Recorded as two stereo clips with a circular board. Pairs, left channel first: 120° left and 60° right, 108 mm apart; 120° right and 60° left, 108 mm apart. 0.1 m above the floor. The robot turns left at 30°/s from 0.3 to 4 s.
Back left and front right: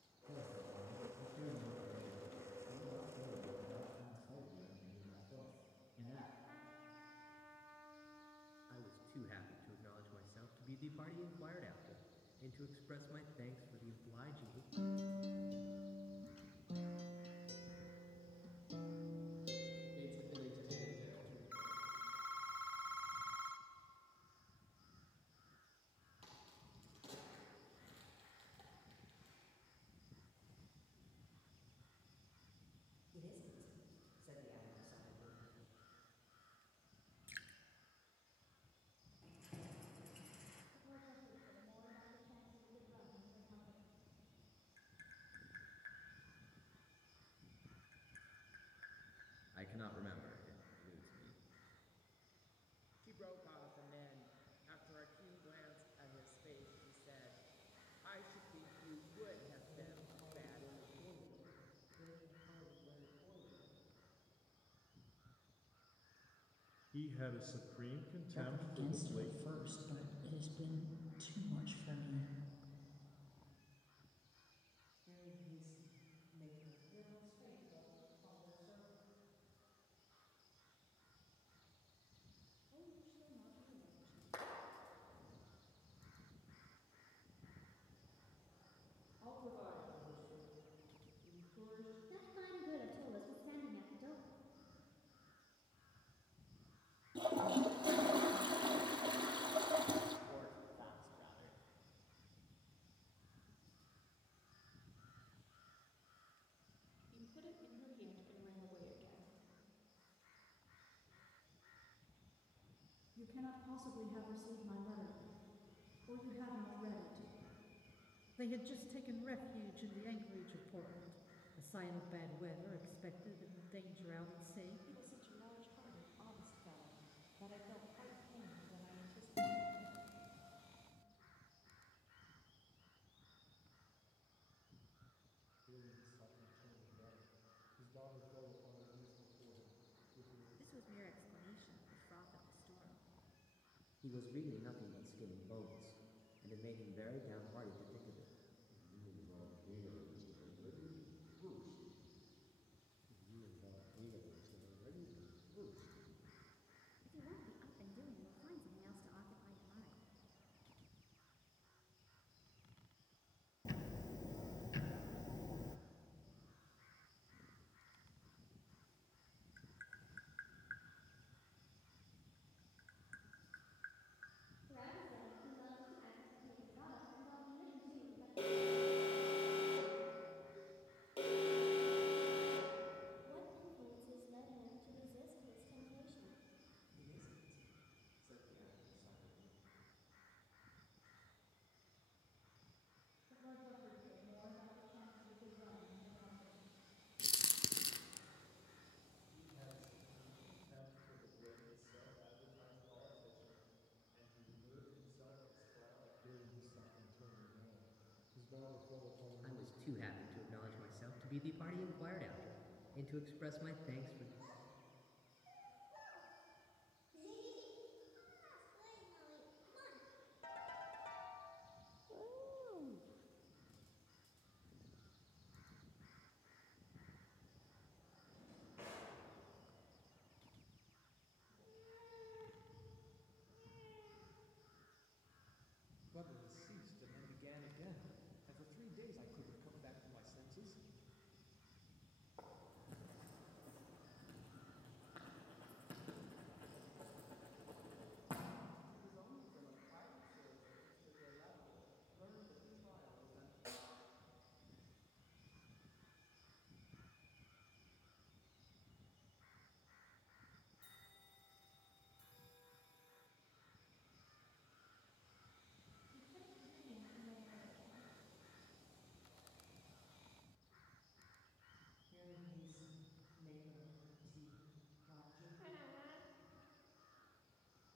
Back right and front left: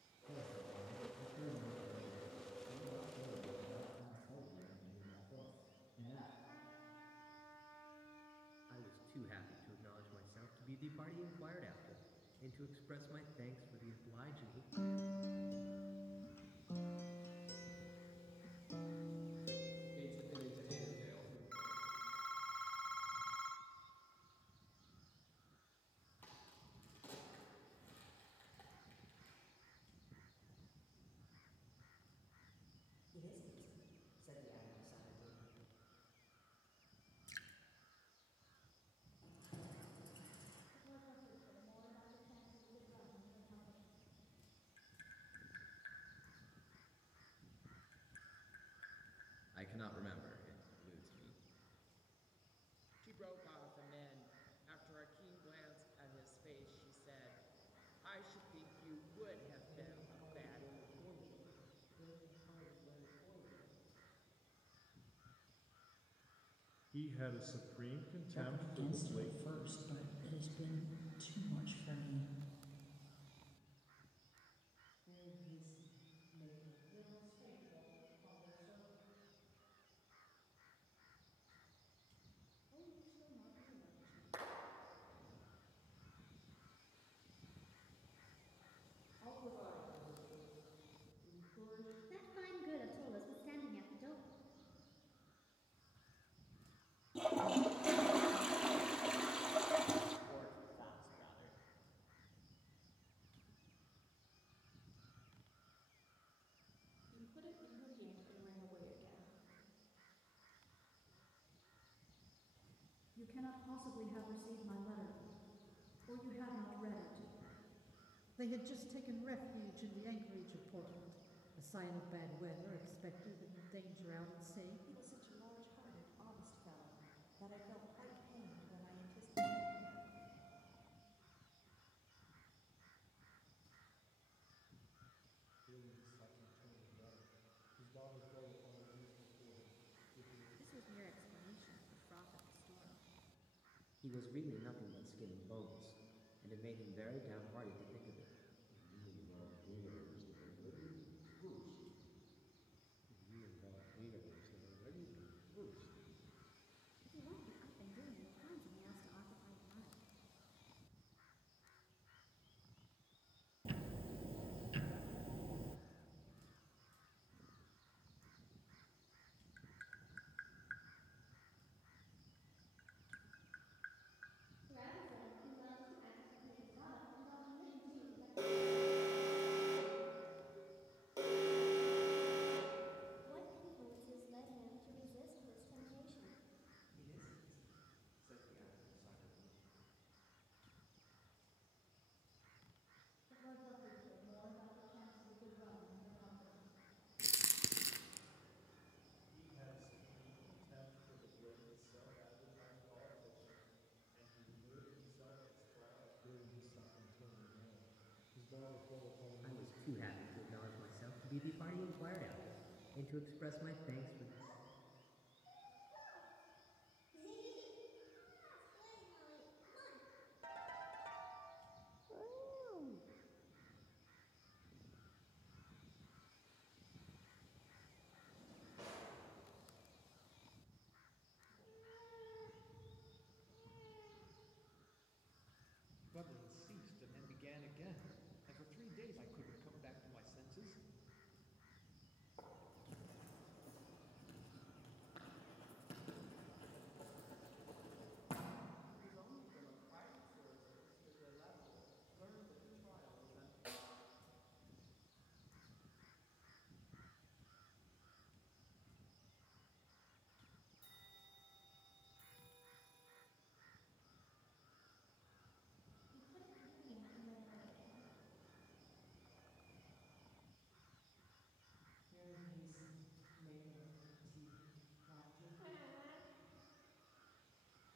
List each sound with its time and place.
0.2 s a man speaking: 35° right, 3.5 m; by 6.4 s 145° right, 3.5 m
6.5 s a trumpet: 135° right, 1.2 m
8.7 s a man speaking: 100° left, 1.2 m
14.7 s a guitar: 50° right, 1.0 m
19.9 s a man speaking: 25° right, 4 m
21.5 s a phone ringing: 60° right, 0.7 m
26.2 s a crack: 50° right, 3.5 m
33.1 s a man speaking: 75° right, 5 m
37.3 s dripping: 110° right, 0.7 m
39.2 s keys jangling: 145° right, 1.5 m
40.7 s a woman speaking: 85° right, 3 m
44.8 s tapping: 110° right, 1.0 m
49.5 s a man speaking: 20° right, 1.1 m
53.0 s a woman speaking: 145° left, 1.1 m
59.7 s a man speaking: 70° left, 3.5 m
62.0 s a man speaking: 90° right, 4.5 m
66.9 s a man speaking: 175° left, 1.1 m
68.3 s a woman speaking: 90° right, 2 m
75.1 s a woman speaking: 125° right, 3.5 m
76.9 s a woman speaking: 60° left, 6.5 m
82.7 s a woman speaking: 80° right, 2.5 m
84.3 s a clap: 60° left, 4 m
89.2 s a woman speaking: 75° right, 3.5 m
92.1 s a woman speaking: 35° right, 1.5 m
97.2 s a toilet flushing: 20° right, 0.7 m
100.3 s a man speaking: 90° right, 1.8 m
107.1 s a woman speaking: 100° left, 2.5 m
113.2 s a woman speaking: 55° right, 1.9 m
118.4 s a man speaking: 65° left, 1.2 m
124.9 s a woman speaking: 15° left, 2.5 m
129.4 s a guitar: 105° left, 2.5 m
135.7 s a man speaking: 90° right, 3 m
140.6 s a woman speaking: 85° left, 1.1 m
144.0 s a man speaking: 135° left, 1.1 m
148.7 s a man speaking: 110° right, 4 m
153.1 s a man speaking: 50° right, 1.5 m
157.1 s a woman speaking: 110° right, 1.2 m
163.7 s ticking: 75° left, 0.5 m
169.6 s tapping: 35° right, 0.8 m
174.7 s a woman speaking: 65° left, 5.5 m
178.4 s an alarm: 110° left, 2 m
183.2 s a woman speaking: 35° right, 3.5 m
187.0 s a man speaking: 15° right, 5 m
193.3 s a woman speaking: 70° right, 3.5 m
197.2 s a crack: 115° left, 0.6 m
199.3 s a man speaking: 5° left, 6 m
206.2 s a man speaking: 85° right, 2.5 m
209.4 s a man speaking: 150° right, 1.2 m
214.4 s a child speaking: 90° right, 2.5 m
220.4 s a ringtone: 90° left, 4 m
222.1 s a cat meowing: 15° right, 0.9 m
228.3 s a drawer: 10° left, 6 m
231.4 s a cat meowing: 75° right, 2.5 m
236.1 s a man speaking: 15° right, 1.9 m
242.4 s writing: 100° right, 3 m
248.9 s a woman speaking: straight ahead, 5 m
253.7 s a snare drum: 5° right, 1.6 m
257.9 s whispering: 50° left, 5 m
260.8 s a bell: 85° left, 3 m
266.1 s a woman speaking: 150° right, 3 m
272.1 s a woman speaking: 15° left, 5 m
275.6 s a squeak: 10° left, 3 m